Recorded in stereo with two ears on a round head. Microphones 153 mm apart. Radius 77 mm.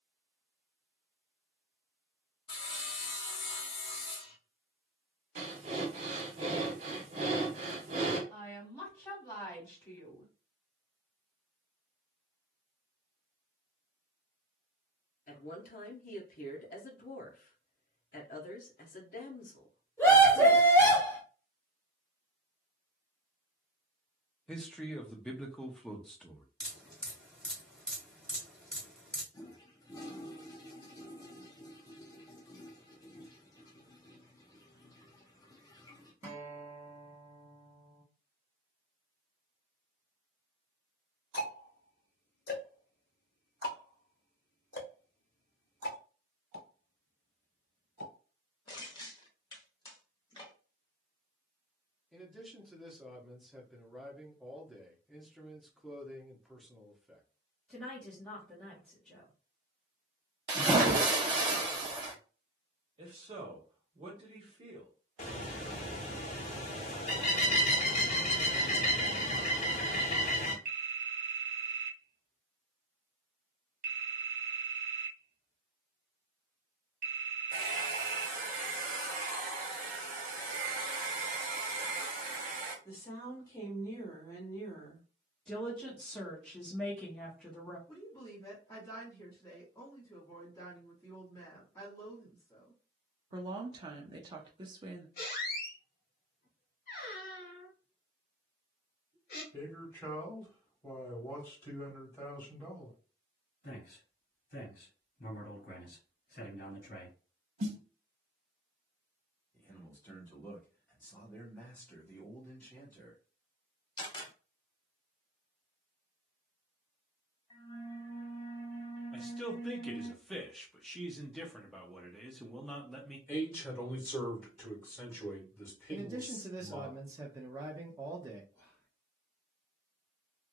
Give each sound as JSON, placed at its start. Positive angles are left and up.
{"t": 2.5, "sound": "sawing", "side_deg": 30, "distance_m": 0.7}
{"t": 5.3, "sound": "breathing", "side_deg": -40, "distance_m": 0.8}
{"t": 8.3, "sound": "a woman speaking", "side_deg": 15, "distance_m": 1.9}
{"t": 15.3, "sound": "a woman speaking", "side_deg": 55, "distance_m": 0.9}
{"t": 20.0, "sound": "a scream", "side_deg": 15, "distance_m": 0.9}
{"t": 24.5, "sound": "a man speaking", "side_deg": 5, "distance_m": 0.6}
{"t": 26.6, "sound": "dripping", "side_deg": 5, "distance_m": 1.6}
{"t": 29.3, "sound": "a toilet flushing", "side_deg": 25, "distance_m": 0.6}
{"t": 36.2, "sound": "a guitar", "side_deg": -15, "distance_m": 1.1}
{"t": 41.3, "sound": "ticking", "side_deg": 70, "distance_m": 1.3}
{"t": 46.5, "sound": "a pop", "side_deg": 85, "distance_m": 1.2}
{"t": 48.7, "sound": "crushing", "side_deg": 25, "distance_m": 1.0}
{"t": 52.1, "sound": "a man speaking", "side_deg": 0, "distance_m": 0.9}
{"t": 57.7, "sound": "a woman speaking", "side_deg": 5, "distance_m": 1.3}
{"t": 60.5, "sound": "a splash", "side_deg": -30, "distance_m": 0.9}
{"t": 63.0, "sound": "a man speaking", "side_deg": -35, "distance_m": 1.2}
{"t": 65.2, "sound": "a bird", "side_deg": 45, "distance_m": 0.8}
{"t": 70.7, "sound": "a phone ringing", "side_deg": -65, "distance_m": 1.1}
{"t": 77.5, "sound": "a hair dryer", "side_deg": -50, "distance_m": 1.1}
{"t": 82.8, "sound": "a woman speaking", "side_deg": 15, "distance_m": 1.1}
{"t": 85.5, "sound": "a woman speaking", "side_deg": 5, "distance_m": 1.0}
{"t": 87.9, "sound": "a woman speaking", "side_deg": 20, "distance_m": 1.4}
{"t": 93.3, "sound": "a woman speaking", "side_deg": -25, "distance_m": 0.6}
{"t": 95.2, "sound": "a squeak", "side_deg": 60, "distance_m": 1.0}
{"t": 99.5, "sound": "a man speaking", "side_deg": 15, "distance_m": 1.9}
{"t": 103.6, "sound": "a man speaking", "side_deg": 55, "distance_m": 2.0}
{"t": 107.6, "sound": "a snare drum", "side_deg": -45, "distance_m": 0.7}
{"t": 109.5, "sound": "a man speaking", "side_deg": 10, "distance_m": 1.1}
{"t": 114.0, "sound": "a camera shutter", "side_deg": 30, "distance_m": 0.7}
{"t": 117.5, "sound": "a flute", "side_deg": 25, "distance_m": 0.9}
{"t": 119.1, "sound": "a man speaking", "side_deg": 0, "distance_m": 0.6}
{"t": 123.3, "sound": "a man speaking", "side_deg": 15, "distance_m": 1.5}
{"t": 125.9, "sound": "a man speaking", "side_deg": -20, "distance_m": 0.6}
{"t": 128.5, "sound": "whispering", "side_deg": 10, "distance_m": 1.5}